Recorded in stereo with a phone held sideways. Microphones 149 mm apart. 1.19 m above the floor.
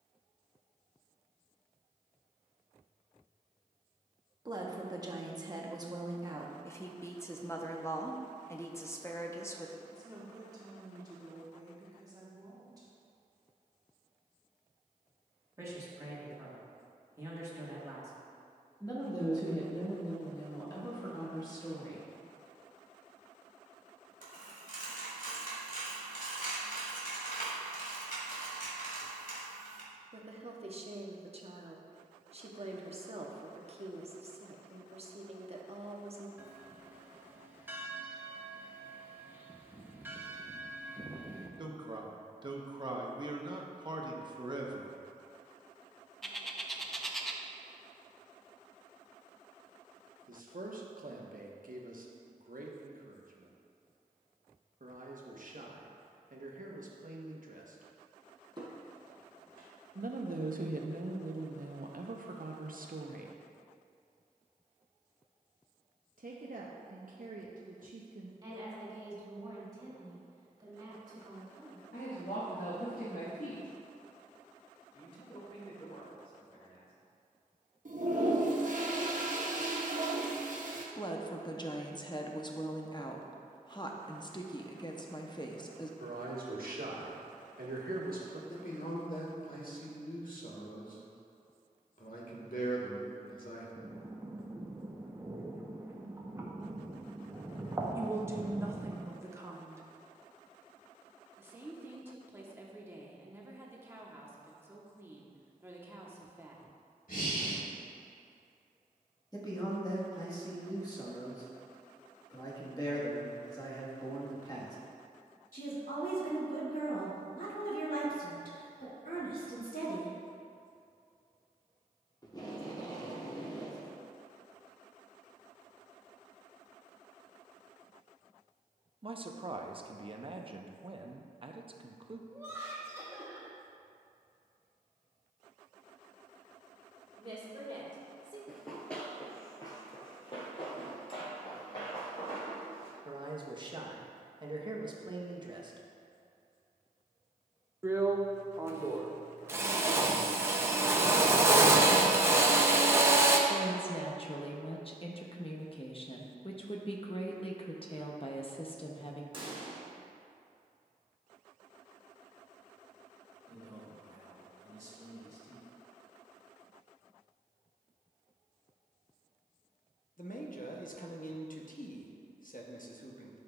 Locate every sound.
4.5 s a woman speaking: 25° right (ahead or behind), 0.9 m
6.7 s a woman speaking: 20° left (ahead or behind), 0.7 m
9.8 s a woman speaking: 25° right (ahead or behind), 1.1 m
15.6 s a man speaking: 20° right (ahead or behind), 1.6 m
18.8 s a woman speaking: 25° left (ahead or behind), 1.7 m
24.2 s a dropped coin: 65° left (ahead or behind), 1.8 m
30.1 s a woman speaking: 45° right (ahead or behind), 0.8 m
36.4 s a bell: 15° right (ahead or behind), 0.7 m
41.6 s a man speaking: 30° right (ahead or behind), 0.8 m
46.2 s a bird: centre (ahead or behind), 0.5 m
50.3 s a man speaking: 70° right (ahead or behind), 0.9 m
54.8 s a man speaking: 65° right (ahead or behind), 1.0 m
58.6 s footsteps: 30° right (ahead or behind), 1.6 m; by 59.7 s 35° right (ahead or behind), 2.5 m
60.0 s a woman speaking: 70° right (ahead or behind), 0.6 m
66.2 s a woman speaking: 65° right (ahead or behind), 0.6 m
68.4 s a woman speaking: 30° right (ahead or behind), 2.5 m
71.9 s a woman speaking: 75° left (ahead or behind), 1.5 m
74.9 s a man speaking: 40° left (ahead or behind), 1.8 m
77.8 s a toilet flushing: 60° right (ahead or behind), 0.9 m
81.0 s a woman speaking: 30° left (ahead or behind), 0.6 m
86.0 s a man speaking: 75° right (ahead or behind), 1.4 m
88.5 s a man speaking: 70° left (ahead or behind), 1.5 m
93.8 s breathing: 20° right (ahead or behind), 0.8 m
98.0 s a woman speaking: 20° right (ahead or behind), 0.7 m
101.4 s a woman speaking: 15° right (ahead or behind), 0.9 m
107.1 s breathing: 70° left (ahead or behind), 2 m
109.3 s a man speaking: 25° left (ahead or behind), 1.4 m
115.5 s a woman speaking: 70° left (ahead or behind), 2 m
122.2 s tape being pulled: 25° left (ahead or behind), 0.9 m
129.0 s a man speaking: 35° right (ahead or behind), 0.5 m
132.3 s laughter: 15° right (ahead or behind), 1.0 m
137.2 s a woman speaking: 35° right (ahead or behind), 1.8 m
138.5 s running footsteps: 5° right (ahead or behind), 1.3 m; by 142.9 s 40° left (ahead or behind), 4 m
143.1 s a man speaking: 30° right (ahead or behind), 0.9 m
147.8 s a drill: 15° right (ahead or behind), 0.6 m
153.5 s a woman speaking: 40° left (ahead or behind), 0.6 m
159.3 s a pop: 35° right (ahead or behind), 1.4 m
163.5 s a man speaking: 25° right (ahead or behind), 2 m
170.2 s a man speaking: 65° left (ahead or behind), 0.8 m